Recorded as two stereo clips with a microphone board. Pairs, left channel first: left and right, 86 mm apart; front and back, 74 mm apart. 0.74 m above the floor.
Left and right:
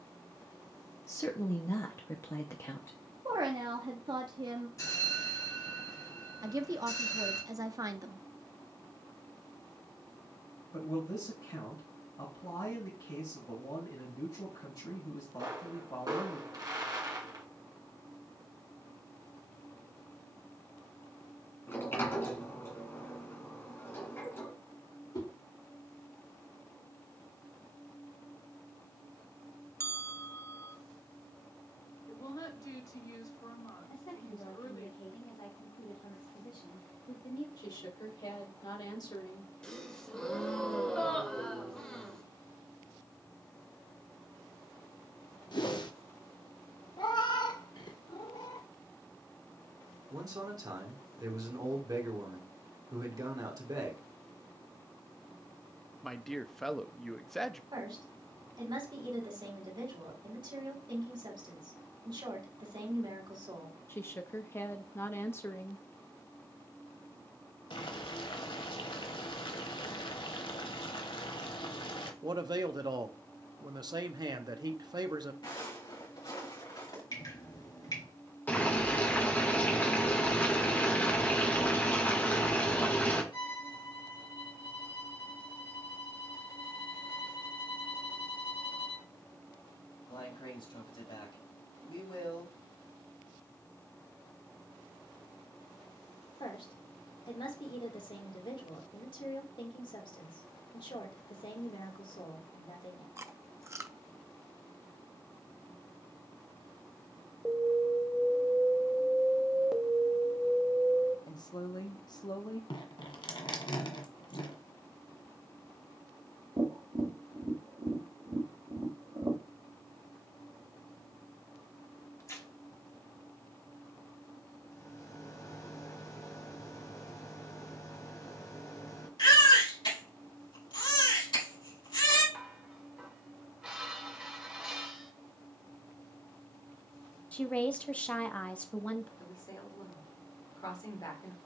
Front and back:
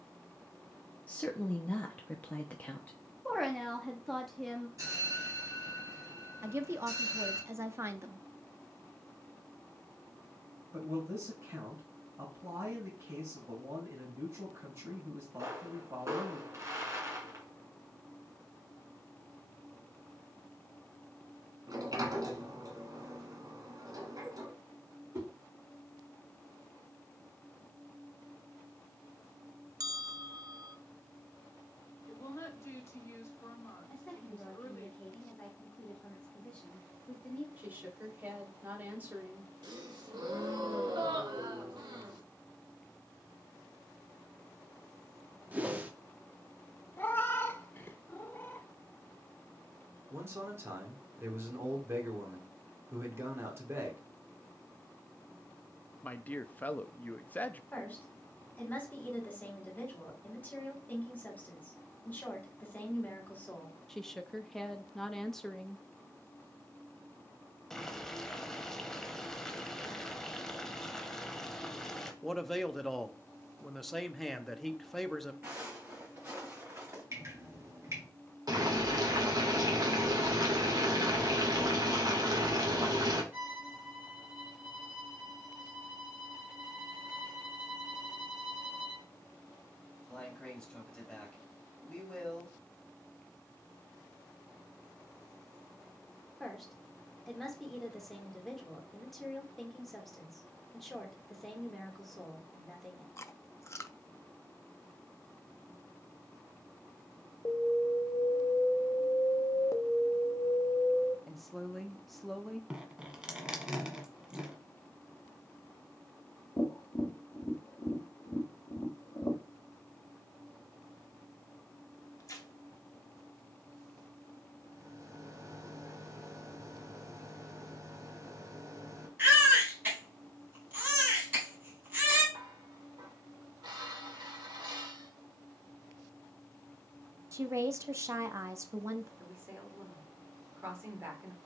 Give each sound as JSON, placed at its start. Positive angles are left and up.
{"t": 1.1, "sound": "a woman speaking", "azimuth_deg": 55, "distance_m": 0.8}
{"t": 3.2, "sound": "a woman speaking", "azimuth_deg": -85, "distance_m": 0.8}
{"t": 4.8, "sound": "a bell", "azimuth_deg": 140, "distance_m": 2.5}
{"t": 6.4, "sound": "a woman speaking", "azimuth_deg": -130, "distance_m": 0.8}
{"t": 10.7, "sound": "a man speaking", "azimuth_deg": 125, "distance_m": 3.5}
{"t": 15.4, "sound": "a pop", "azimuth_deg": -135, "distance_m": 2.5}
{"t": 21.7, "sound": "a sliding door", "azimuth_deg": 150, "distance_m": 1.7}
{"t": 25.1, "sound": "a whoosh", "azimuth_deg": 125, "distance_m": 4.5}
{"t": 29.8, "sound": "a bell", "azimuth_deg": 150, "distance_m": 0.6}
{"t": 32.1, "sound": "a woman speaking", "azimuth_deg": 50, "distance_m": 1.8}
{"t": 33.9, "sound": "a woman speaking", "azimuth_deg": 70, "distance_m": 1.7}
{"t": 37.6, "sound": "a woman speaking", "azimuth_deg": 120, "distance_m": 2.0}
{"t": 39.6, "sound": "a gasp", "azimuth_deg": 170, "distance_m": 1.5}
{"t": 45.5, "sound": "a whoosh", "azimuth_deg": 115, "distance_m": 0.8}
{"t": 47.0, "sound": "a cat meowing", "azimuth_deg": 60, "distance_m": 0.8}
{"t": 50.1, "sound": "a man speaking", "azimuth_deg": -130, "distance_m": 2.0}
{"t": 56.0, "sound": "a man speaking", "azimuth_deg": 10, "distance_m": 0.5}
{"t": 57.7, "sound": "a woman speaking", "azimuth_deg": -65, "distance_m": 3.5}
{"t": 63.9, "sound": "a woman speaking", "azimuth_deg": 80, "distance_m": 0.6}
{"t": 67.7, "sound": "boiling", "azimuth_deg": 85, "distance_m": 1.1}
{"t": 72.2, "sound": "a man speaking", "azimuth_deg": -85, "distance_m": 0.7}
{"t": 75.4, "sound": "footsteps", "azimuth_deg": 120, "distance_m": 3.5}
{"t": 77.1, "sound": "dripping", "azimuth_deg": 130, "distance_m": 3.5}
{"t": 78.5, "sound": "boiling", "azimuth_deg": 155, "distance_m": 2.0}
{"t": 83.3, "sound": "a violin", "azimuth_deg": 110, "distance_m": 3.5}
{"t": 90.1, "sound": "a man speaking", "azimuth_deg": 80, "distance_m": 4.0}
{"t": 96.4, "sound": "a woman speaking", "azimuth_deg": 85, "distance_m": 2.0}
{"t": 103.2, "sound": "chewing", "azimuth_deg": -40, "distance_m": 0.5}
{"t": 107.5, "sound": "an alarm", "azimuth_deg": -5, "distance_m": 0.8}
{"t": 111.3, "sound": "a woman speaking", "azimuth_deg": 90, "distance_m": 0.7}
{"t": 112.7, "sound": "dripping", "azimuth_deg": 105, "distance_m": 1.3}
{"t": 116.6, "sound": "tapping", "azimuth_deg": -50, "distance_m": 1.4}
{"t": 122.2, "sound": "tearing paper", "azimuth_deg": 35, "distance_m": 1.0}
{"t": 124.7, "sound": "a rattle", "azimuth_deg": 140, "distance_m": 1.2}
{"t": 129.2, "sound": "a baby crying", "azimuth_deg": 115, "distance_m": 4.0}
{"t": 132.3, "sound": "dishes clattering", "azimuth_deg": -170, "distance_m": 2.0}
{"t": 137.3, "sound": "a woman speaking", "azimuth_deg": 155, "distance_m": 0.7}
{"t": 139.2, "sound": "a woman speaking", "azimuth_deg": 125, "distance_m": 2.5}